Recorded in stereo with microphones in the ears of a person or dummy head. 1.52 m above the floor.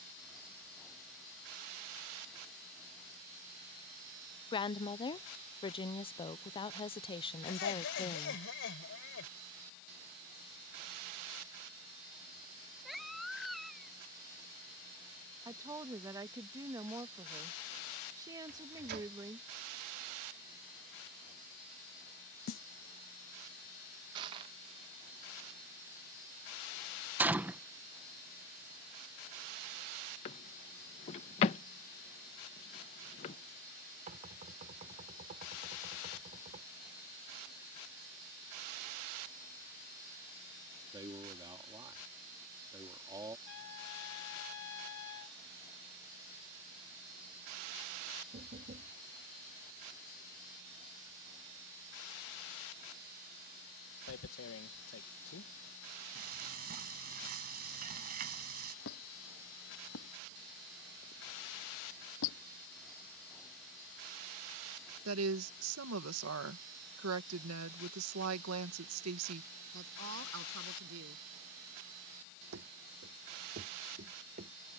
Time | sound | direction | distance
4.5 | a woman speaking | 30° left (ahead or behind) | ?
7.5 | laughter | 70° left (ahead or behind) | ?
12.8 | a baby crying | centre (ahead or behind) | ?
15.4 | a woman speaking | 15° right (ahead or behind) | ?
18.5 | a microwave | 55° right (ahead or behind) | ?
22.5 | a snare drum | 65° left (ahead or behind) | ?
24.1 | crushing | 25° right (ahead or behind) | ?
27.2 | a gunshot | 5° right (ahead or behind) | ?
30.2 | a drawer | 35° left (ahead or behind) | ?
34.1 | knocking | 40° right (ahead or behind) | ?
40.9 | a man speaking | 25° right (ahead or behind) | ?
43.5 | a trumpet | 70° left (ahead or behind) | ?
48.3 | knocking | 45° right (ahead or behind) | ?
54.1 | tearing paper | 80° left | ?
56.1 | frying | 50° right (ahead or behind) | ?
58.9 | a squeak | 70° left (ahead or behind) | ?
65.0 | a woman speaking | 80° right | ?
69.7 | a woman speaking | 75° right (ahead or behind) | ?
72.5 | running footsteps | 55° right (ahead or behind) | ?